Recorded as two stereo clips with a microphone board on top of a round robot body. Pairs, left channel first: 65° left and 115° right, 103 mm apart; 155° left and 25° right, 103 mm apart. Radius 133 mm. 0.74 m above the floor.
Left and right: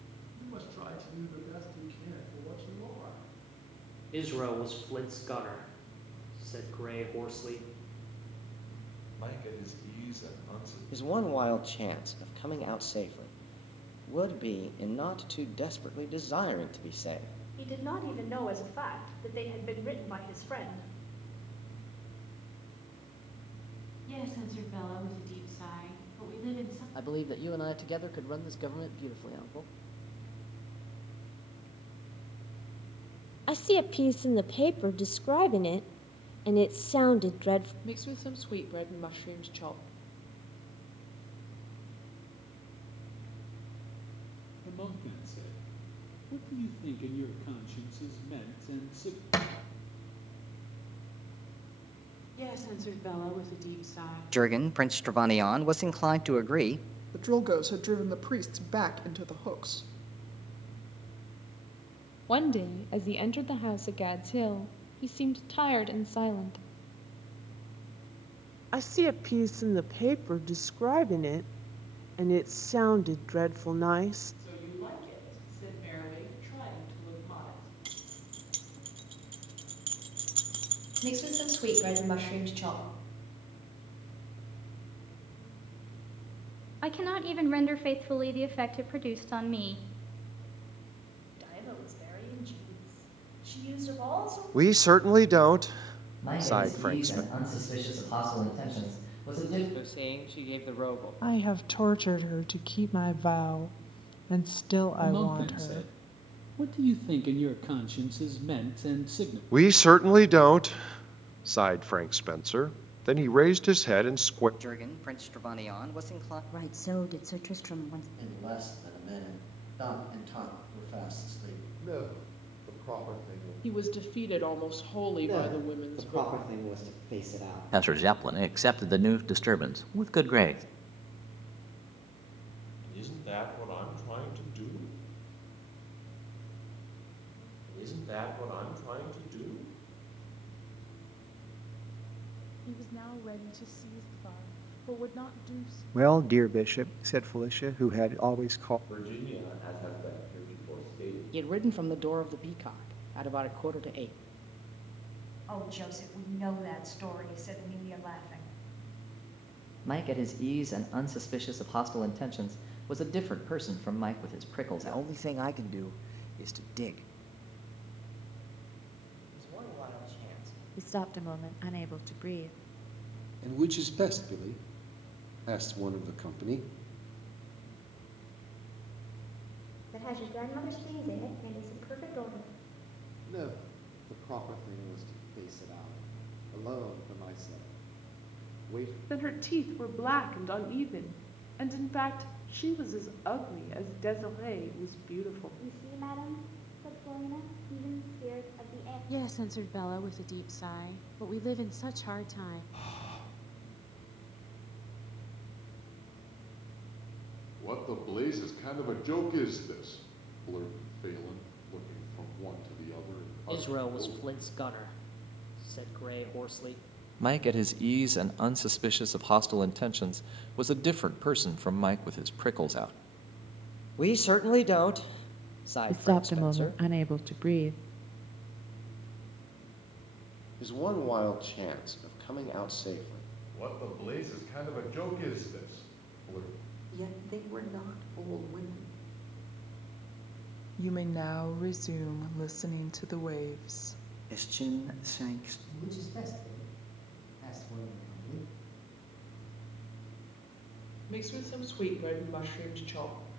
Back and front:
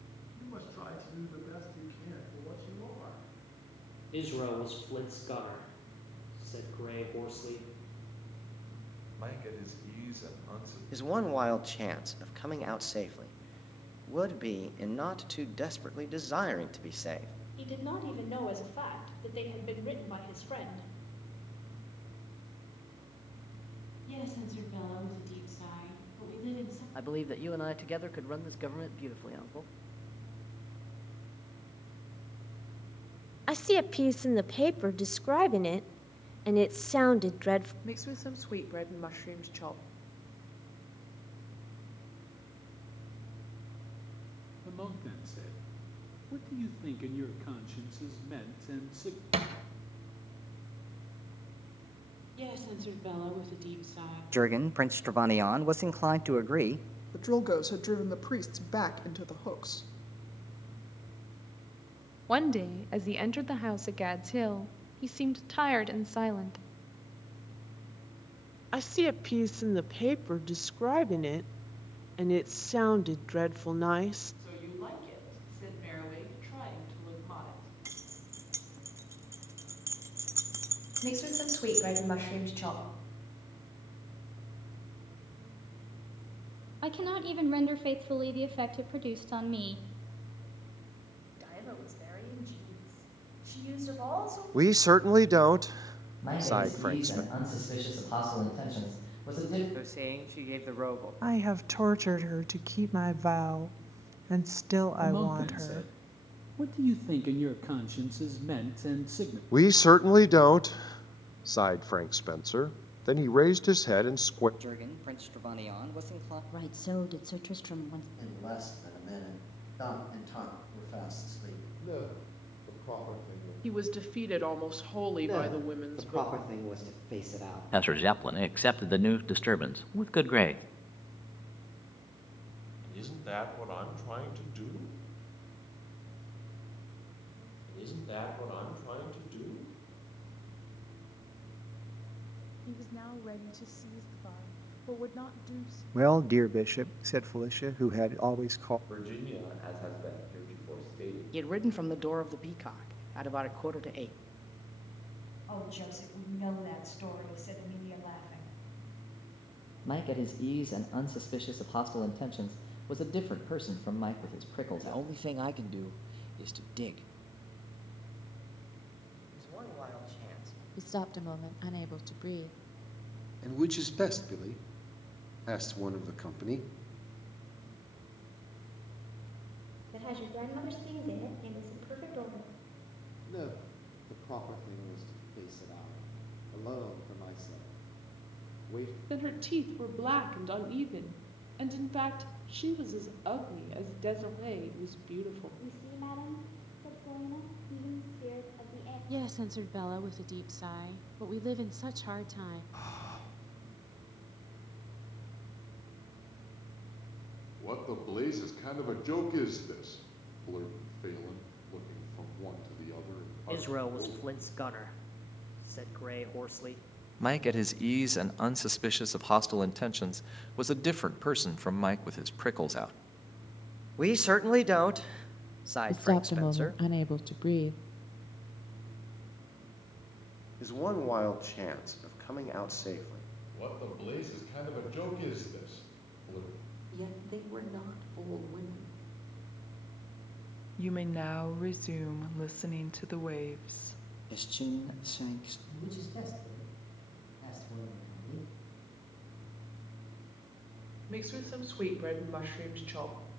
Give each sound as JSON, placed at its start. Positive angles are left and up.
{"t": 0.4, "sound": "a man speaking", "azimuth_deg": -130, "distance_m": 6.5}
{"t": 4.1, "sound": "a man speaking", "azimuth_deg": 150, "distance_m": 3.0}
{"t": 9.2, "sound": "a man speaking", "azimuth_deg": 50, "distance_m": 5.0}
{"t": 10.9, "sound": "a man speaking", "azimuth_deg": 65, "distance_m": 1.4}
{"t": 17.6, "sound": "a woman speaking", "azimuth_deg": 135, "distance_m": 4.0}
{"t": 24.1, "sound": "a woman speaking", "azimuth_deg": 145, "distance_m": 6.5}
{"t": 26.9, "sound": "a man speaking", "azimuth_deg": 90, "distance_m": 1.4}
{"t": 33.5, "sound": "a woman speaking", "azimuth_deg": 75, "distance_m": 0.6}
{"t": 37.8, "sound": "a woman speaking", "azimuth_deg": 95, "distance_m": 1.4}
{"t": 44.6, "sound": "a man speaking", "azimuth_deg": 60, "distance_m": 1.5}
{"t": 49.3, "sound": "a thud", "azimuth_deg": 5, "distance_m": 1.9}
{"t": 52.4, "sound": "a woman speaking", "azimuth_deg": 10, "distance_m": 3.5}
{"t": 54.3, "sound": "a man speaking", "azimuth_deg": -35, "distance_m": 0.7}
{"t": 57.1, "sound": "a woman speaking", "azimuth_deg": -155, "distance_m": 1.3}
{"t": 62.3, "sound": "a woman speaking", "azimuth_deg": 65, "distance_m": 0.9}
{"t": 68.7, "sound": "a woman speaking", "azimuth_deg": -110, "distance_m": 0.5}
{"t": 74.4, "sound": "a woman speaking", "azimuth_deg": 80, "distance_m": 9.0}
{"t": 77.8, "sound": "keys jangling", "azimuth_deg": -85, "distance_m": 1.0}
{"t": 81.0, "sound": "a woman speaking", "azimuth_deg": -135, "distance_m": 6.0}
{"t": 86.8, "sound": "a woman speaking", "azimuth_deg": -40, "distance_m": 1.5}
{"t": 91.4, "sound": "a woman speaking", "azimuth_deg": -85, "distance_m": 5.0}
{"t": 94.5, "sound": "a man speaking", "azimuth_deg": -70, "distance_m": 0.6}
{"t": 96.2, "sound": "a man speaking", "azimuth_deg": 100, "distance_m": 6.0}
{"t": 99.7, "sound": "a man speaking", "azimuth_deg": 40, "distance_m": 1.7}
{"t": 101.2, "sound": "a woman speaking", "azimuth_deg": 35, "distance_m": 0.7}
{"t": 105.0, "sound": "a man speaking", "azimuth_deg": -85, "distance_m": 1.2}
{"t": 109.5, "sound": "a man speaking", "azimuth_deg": 170, "distance_m": 0.6}
{"t": 114.6, "sound": "a man speaking", "azimuth_deg": -20, "distance_m": 1.7}
{"t": 116.5, "sound": "a woman speaking", "azimuth_deg": 120, "distance_m": 1.6}
{"t": 118.2, "sound": "a man speaking", "azimuth_deg": -145, "distance_m": 6.0}
{"t": 121.8, "sound": "a man speaking", "azimuth_deg": -170, "distance_m": 3.5}
{"t": 123.6, "sound": "a woman speaking", "azimuth_deg": 60, "distance_m": 1.9}
{"t": 125.2, "sound": "a man speaking", "azimuth_deg": -105, "distance_m": 2.5}
{"t": 127.7, "sound": "a man speaking", "azimuth_deg": -140, "distance_m": 0.9}
{"t": 132.8, "sound": "a man speaking", "azimuth_deg": 75, "distance_m": 3.5}
{"t": 137.7, "sound": "a man speaking", "azimuth_deg": -170, "distance_m": 4.0}
{"t": 142.7, "sound": "a woman speaking", "azimuth_deg": 110, "distance_m": 1.7}
{"t": 145.9, "sound": "a man speaking", "azimuth_deg": -65, "distance_m": 0.5}
{"t": 148.9, "sound": "a man speaking", "azimuth_deg": 75, "distance_m": 4.0}
{"t": 151.3, "sound": "a man speaking", "azimuth_deg": -110, "distance_m": 1.5}
{"t": 155.5, "sound": "a woman speaking", "azimuth_deg": 155, "distance_m": 5.5}
{"t": 159.8, "sound": "a man speaking", "azimuth_deg": 155, "distance_m": 1.5}
{"t": 164.8, "sound": "a man speaking", "azimuth_deg": -50, "distance_m": 0.9}
{"t": 169.4, "sound": "a man speaking", "azimuth_deg": -105, "distance_m": 5.0}
{"t": 170.8, "sound": "a woman speaking", "azimuth_deg": 130, "distance_m": 1.1}
{"t": 173.4, "sound": "a man speaking", "azimuth_deg": -115, "distance_m": 1.9}
{"t": 179.9, "sound": "a woman speaking", "azimuth_deg": 10, "distance_m": 3.5}
{"t": 183.3, "sound": "a man speaking", "azimuth_deg": -160, "distance_m": 2.0}
{"t": 189.1, "sound": "a woman speaking", "azimuth_deg": 0, "distance_m": 2.0}
{"t": 195.6, "sound": "a woman speaking", "azimuth_deg": 175, "distance_m": 2.5}
{"t": 199.1, "sound": "a woman speaking", "azimuth_deg": 20, "distance_m": 1.0}
{"t": 202.7, "sound": "breathing", "azimuth_deg": 95, "distance_m": 1.9}
{"t": 207.6, "sound": "a man speaking", "azimuth_deg": 110, "distance_m": 3.0}
{"t": 213.5, "sound": "a man speaking", "azimuth_deg": 95, "distance_m": 1.4}
{"t": 217.2, "sound": "a man speaking", "azimuth_deg": -115, "distance_m": 0.8}
{"t": 224.0, "sound": "a man speaking", "azimuth_deg": 60, "distance_m": 1.0}
{"t": 225.9, "sound": "a woman speaking", "azimuth_deg": 180, "distance_m": 0.6}
{"t": 230.6, "sound": "a man speaking", "azimuth_deg": 95, "distance_m": 2.0}
{"t": 233.5, "sound": "a man speaking", "azimuth_deg": 135, "distance_m": 4.0}
{"t": 236.9, "sound": "a woman speaking", "azimuth_deg": -65, "distance_m": 3.5}
{"t": 240.8, "sound": "a woman speaking", "azimuth_deg": 90, "distance_m": 1.1}
{"t": 244.3, "sound": "a man speaking", "azimuth_deg": 180, "distance_m": 2.0}
{"t": 245.7, "sound": "a man speaking", "azimuth_deg": 120, "distance_m": 7.0}
{"t": 251.1, "sound": "a woman speaking", "azimuth_deg": 50, "distance_m": 4.5}